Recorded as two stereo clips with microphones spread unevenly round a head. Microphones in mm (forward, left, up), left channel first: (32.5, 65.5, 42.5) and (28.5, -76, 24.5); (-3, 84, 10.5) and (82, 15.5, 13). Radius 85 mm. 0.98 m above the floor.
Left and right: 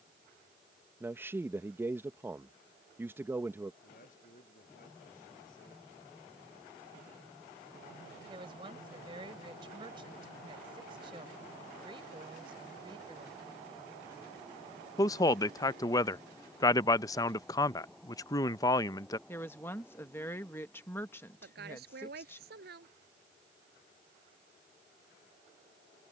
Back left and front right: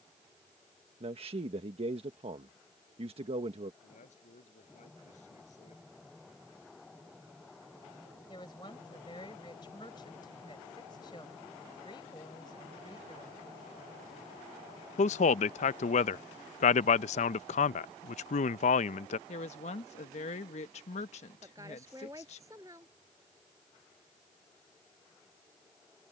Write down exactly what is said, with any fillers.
Now she that he gazed upon used to go into a pastures within the city. There was once a very rich merchant who had six children, three boys and three girls. Close hold they tacked to weather, guided by the sound of combat, which grew in volume and depth. There was once a very rich merchant who had six children.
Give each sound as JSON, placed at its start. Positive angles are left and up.
{"t": 1.0, "sound": "a man speaking", "azimuth_deg": -20}
{"t": 3.8, "sound": "a man speaking", "azimuth_deg": 130}
{"t": 8.3, "sound": "a woman speaking", "azimuth_deg": -155}
{"t": 15.0, "sound": "a man speaking", "azimuth_deg": 160}
{"t": 19.3, "sound": "a woman speaking", "azimuth_deg": 165}
{"t": 21.4, "sound": "a woman speaking", "azimuth_deg": -115}